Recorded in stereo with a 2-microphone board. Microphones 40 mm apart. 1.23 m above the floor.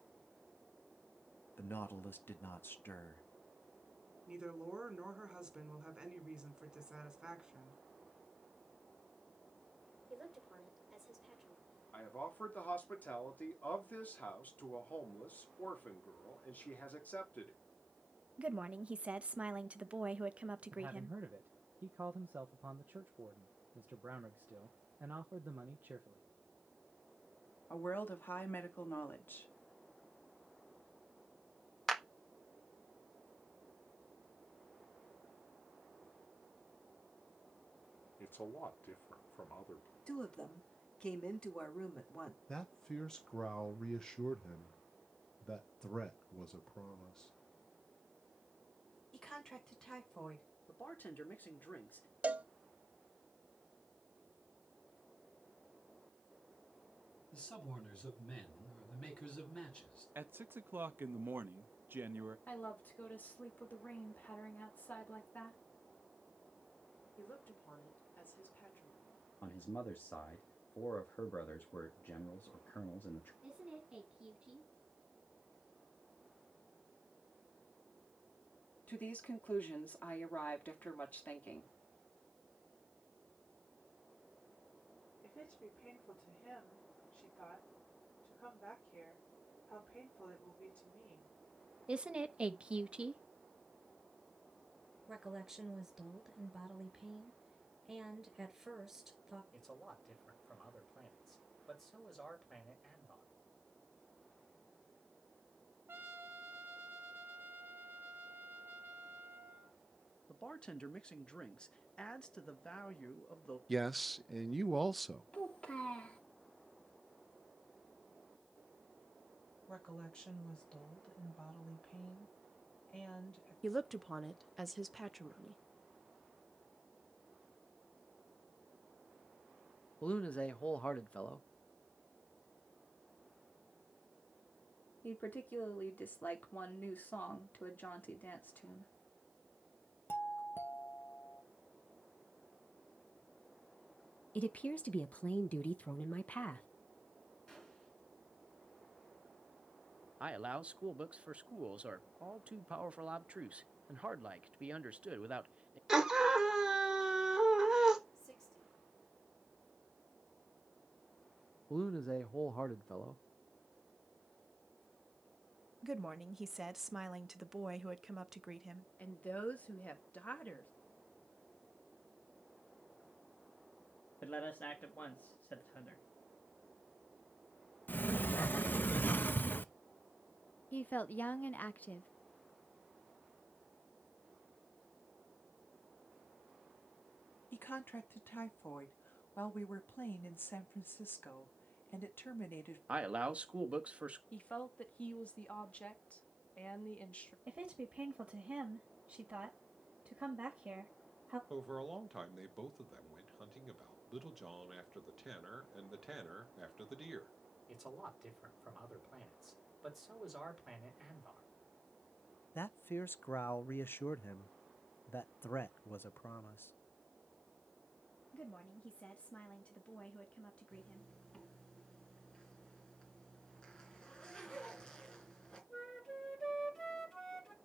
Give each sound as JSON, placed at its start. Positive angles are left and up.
{"t": 1.6, "sound": "a man speaking", "side_deg": 80, "distance_m": 1.5}
{"t": 4.3, "sound": "a woman speaking", "side_deg": -20, "distance_m": 3.5}
{"t": 10.1, "sound": "a woman speaking", "side_deg": -5, "distance_m": 4.5}
{"t": 11.9, "sound": "a man speaking", "side_deg": 50, "distance_m": 3.5}
{"t": 18.4, "sound": "a woman speaking", "side_deg": -35, "distance_m": 1.1}
{"t": 20.7, "sound": "a man speaking", "side_deg": -55, "distance_m": 0.8}
{"t": 27.7, "sound": "a woman speaking", "side_deg": 70, "distance_m": 2.0}
{"t": 31.9, "sound": "a clap", "side_deg": 10, "distance_m": 1.5}
{"t": 38.2, "sound": "a man speaking", "side_deg": 65, "distance_m": 2.5}
{"t": 40.1, "sound": "a woman speaking", "side_deg": 25, "distance_m": 2.5}
{"t": 42.5, "sound": "a man speaking", "side_deg": 15, "distance_m": 1.1}
{"t": 49.1, "sound": "a woman speaking", "side_deg": 20, "distance_m": 5.0}
{"t": 50.7, "sound": "a man speaking", "side_deg": 55, "distance_m": 3.0}
{"t": 52.2, "sound": "a cowbell", "side_deg": -40, "distance_m": 0.8}
{"t": 57.3, "sound": "a man speaking", "side_deg": 30, "distance_m": 6.5}
{"t": 60.1, "sound": "a man speaking", "side_deg": -70, "distance_m": 1.0}
{"t": 62.5, "sound": "a woman speaking", "side_deg": 50, "distance_m": 3.5}
{"t": 67.2, "sound": "a woman speaking", "side_deg": 60, "distance_m": 3.5}
{"t": 69.4, "sound": "a man speaking", "side_deg": 65, "distance_m": 1.7}
{"t": 73.4, "sound": "a woman speaking", "side_deg": -25, "distance_m": 3.0}
{"t": 78.9, "sound": "a woman speaking", "side_deg": 45, "distance_m": 3.0}
{"t": 85.2, "sound": "a woman speaking", "side_deg": 35, "distance_m": 5.0}
{"t": 91.9, "sound": "a woman speaking", "side_deg": -30, "distance_m": 1.2}
{"t": 95.1, "sound": "a woman speaking", "side_deg": -10, "distance_m": 6.0}
{"t": 99.5, "sound": "a man speaking", "side_deg": 10, "distance_m": 4.5}
{"t": 105.9, "sound": "a trumpet", "side_deg": -70, "distance_m": 1.6}
{"t": 110.3, "sound": "a man speaking", "side_deg": 25, "distance_m": 1.3}
{"t": 113.7, "sound": "a man speaking", "side_deg": 0, "distance_m": 0.8}
{"t": 115.3, "sound": "a child speaking", "side_deg": 30, "distance_m": 2.5}
{"t": 119.7, "sound": "a woman speaking", "side_deg": 25, "distance_m": 5.5}
{"t": 123.6, "sound": "a woman speaking", "side_deg": 0, "distance_m": 1.0}
{"t": 130.0, "sound": "a man speaking", "side_deg": 35, "distance_m": 1.0}
{"t": 135.0, "sound": "a woman speaking", "side_deg": 55, "distance_m": 2.5}
{"t": 140.1, "sound": "a doorbell", "side_deg": 70, "distance_m": 2.0}
{"t": 144.3, "sound": "a woman speaking", "side_deg": 40, "distance_m": 0.7}
{"t": 147.5, "sound": "a gunshot", "side_deg": 20, "distance_m": 4.5}
{"t": 150.2, "sound": "a man speaking", "side_deg": -35, "distance_m": 0.6}
{"t": 155.9, "sound": "a scream", "side_deg": -10, "distance_m": 3.5}
{"t": 158.2, "sound": "a woman speaking", "side_deg": 10, "distance_m": 6.0}
{"t": 161.7, "sound": "a man speaking", "side_deg": 20, "distance_m": 0.6}
{"t": 165.8, "sound": "a woman speaking", "side_deg": -10, "distance_m": 1.1}
{"t": 169.0, "sound": "a woman speaking", "side_deg": 45, "distance_m": 1.7}
{"t": 174.2, "sound": "a man speaking", "side_deg": 50, "distance_m": 1.6}
{"t": 177.9, "sound": "a sliding door", "side_deg": 60, "distance_m": 0.7}
{"t": 180.7, "sound": "a woman speaking", "side_deg": 50, "distance_m": 0.7}
{"t": 187.5, "sound": "a woman speaking", "side_deg": 70, "distance_m": 1.9}
{"t": 192.9, "sound": "a man speaking", "side_deg": -35, "distance_m": 1.4}
{"t": 194.3, "sound": "a woman speaking", "side_deg": 35, "distance_m": 1.7}
{"t": 197.5, "sound": "a woman speaking", "side_deg": -45, "distance_m": 2.0}
{"t": 201.5, "sound": "a man speaking", "side_deg": -5, "distance_m": 1.8}
{"t": 207.7, "sound": "a man speaking", "side_deg": 0, "distance_m": 4.0}
{"t": 212.6, "sound": "a man speaking", "side_deg": 80, "distance_m": 0.6}
{"t": 218.3, "sound": "a woman speaking", "side_deg": 35, "distance_m": 1.8}
{"t": 220.7, "sound": "a zipper", "side_deg": 25, "distance_m": 4.0}
{"t": 225.7, "sound": "a flute", "side_deg": 15, "distance_m": 2.5}